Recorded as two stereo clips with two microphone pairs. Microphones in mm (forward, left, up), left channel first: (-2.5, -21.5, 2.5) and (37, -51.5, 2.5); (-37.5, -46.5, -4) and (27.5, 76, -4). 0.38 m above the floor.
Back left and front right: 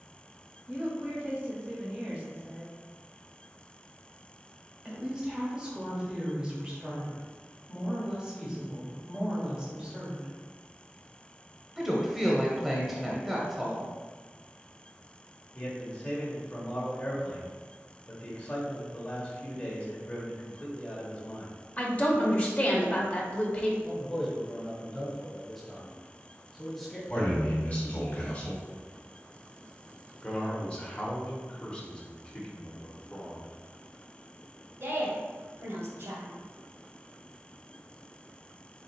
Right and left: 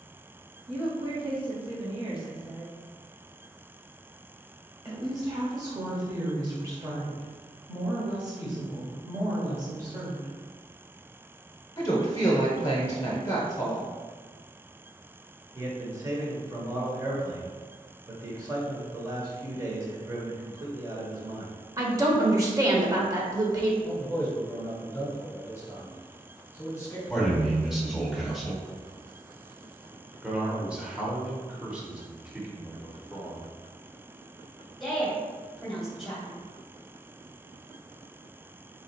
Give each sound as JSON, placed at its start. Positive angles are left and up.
{"t": 0.7, "sound": "a woman speaking", "azimuth_deg": 20, "distance_m": 1.8}
{"t": 4.8, "sound": "a woman speaking", "azimuth_deg": 20, "distance_m": 1.0}
{"t": 11.8, "sound": "a woman speaking", "azimuth_deg": -115, "distance_m": 0.8}
{"t": 15.6, "sound": "a man speaking", "azimuth_deg": 105, "distance_m": 1.0}
{"t": 21.8, "sound": "a woman speaking", "azimuth_deg": 105, "distance_m": 0.9}
{"t": 23.9, "sound": "a man speaking", "azimuth_deg": -130, "distance_m": 1.0}
{"t": 27.1, "sound": "a man speaking", "azimuth_deg": 150, "distance_m": 1.6}
{"t": 30.2, "sound": "a man speaking", "azimuth_deg": 130, "distance_m": 0.9}
{"t": 34.8, "sound": "a woman speaking", "azimuth_deg": -25, "distance_m": 1.6}